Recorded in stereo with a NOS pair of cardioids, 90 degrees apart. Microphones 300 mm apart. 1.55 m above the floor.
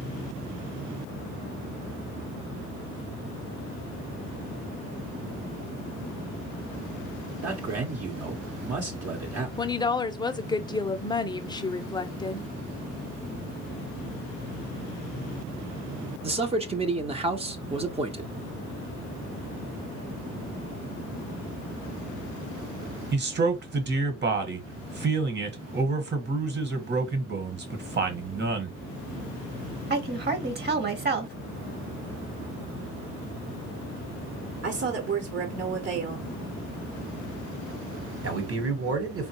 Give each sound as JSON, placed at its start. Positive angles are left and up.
{"t": 7.4, "sound": "a man speaking", "azimuth_deg": -55, "distance_m": 1.0}
{"t": 9.6, "sound": "a woman speaking", "azimuth_deg": 15, "distance_m": 0.6}
{"t": 16.2, "sound": "a man speaking", "azimuth_deg": -20, "distance_m": 0.6}
{"t": 23.1, "sound": "a man speaking", "azimuth_deg": -35, "distance_m": 1.3}
{"t": 29.9, "sound": "a woman speaking", "azimuth_deg": -35, "distance_m": 1.3}
{"t": 34.6, "sound": "a woman speaking", "azimuth_deg": -45, "distance_m": 1.0}
{"t": 38.2, "sound": "a man speaking", "azimuth_deg": -50, "distance_m": 1.3}